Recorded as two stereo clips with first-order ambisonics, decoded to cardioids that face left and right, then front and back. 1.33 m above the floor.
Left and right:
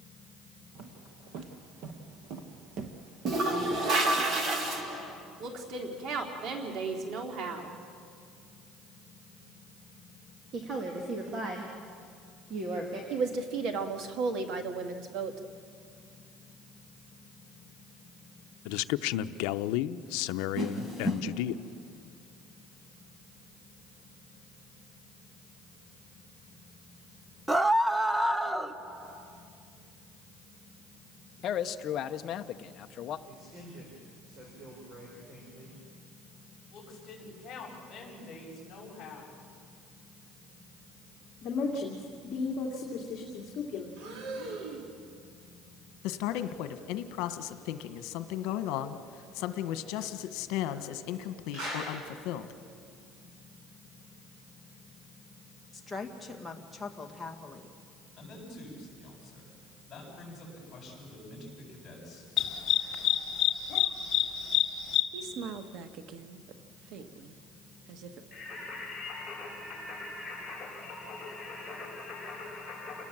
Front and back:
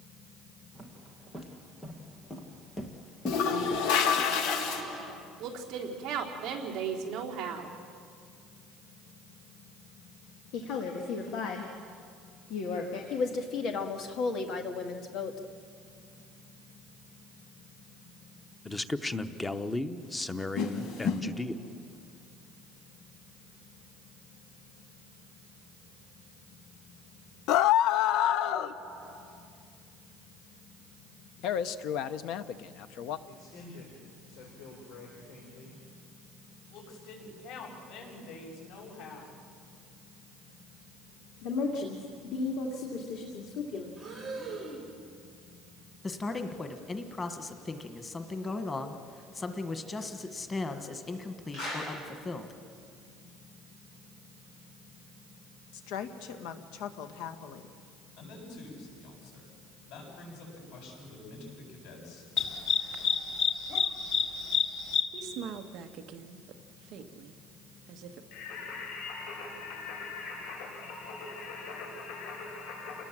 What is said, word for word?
Looks didn't count them days nohow. He colored as he replied, You are... He was defeated almost wholly by the women's vote. A description of Galilee, Samaria, and Judea. Harris drew out his map again after what? It's Indian, said Gilbreth faintly. Looks didn't count them days nohow. The merchants, being both superstitious and scrupulous. The starting point of any process of thinking is something going on, something which just as it stands is incomplete or unfulfilled. Striped Chipmunk chuckled happily. And then too, said the officer, that brings up the question of admitting the cadets. He smiled back again, but faintly, as if it...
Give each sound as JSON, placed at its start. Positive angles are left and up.
{"t": 0.8, "sound": "footsteps", "azimuth_deg": -85, "distance_m": 3.0}
{"t": 3.3, "sound": "a toilet flushing", "azimuth_deg": -30, "distance_m": 1.7}
{"t": 5.4, "sound": "a woman speaking", "azimuth_deg": -125, "distance_m": 4.0}
{"t": 10.5, "sound": "a woman speaking", "azimuth_deg": -30, "distance_m": 2.5}
{"t": 13.1, "sound": "a woman speaking", "azimuth_deg": -50, "distance_m": 1.9}
{"t": 18.6, "sound": "a man speaking", "azimuth_deg": 80, "distance_m": 0.7}
{"t": 20.6, "sound": "a whoosh", "azimuth_deg": -25, "distance_m": 3.0}
{"t": 27.5, "sound": "a scream", "azimuth_deg": -5, "distance_m": 0.7}
{"t": 31.4, "sound": "a man speaking", "azimuth_deg": 35, "distance_m": 0.8}
{"t": 33.3, "sound": "a man speaking", "azimuth_deg": -35, "distance_m": 5.5}
{"t": 36.7, "sound": "a woman speaking", "azimuth_deg": 20, "distance_m": 7.0}
{"t": 41.4, "sound": "a woman speaking", "azimuth_deg": 35, "distance_m": 2.5}
{"t": 44.0, "sound": "breathing", "azimuth_deg": -95, "distance_m": 3.5}
{"t": 46.0, "sound": "a man speaking", "azimuth_deg": 75, "distance_m": 1.5}
{"t": 51.5, "sound": "a clap", "azimuth_deg": -55, "distance_m": 9.5}
{"t": 55.7, "sound": "a woman speaking", "azimuth_deg": 5, "distance_m": 1.8}
{"t": 58.2, "sound": "a man speaking", "azimuth_deg": 15, "distance_m": 8.0}
{"t": 62.4, "sound": "a dog barking", "azimuth_deg": 35, "distance_m": 2.0}
{"t": 65.1, "sound": "a woman speaking", "azimuth_deg": -130, "distance_m": 1.4}
{"t": 68.3, "sound": "singing", "azimuth_deg": 0, "distance_m": 6.0}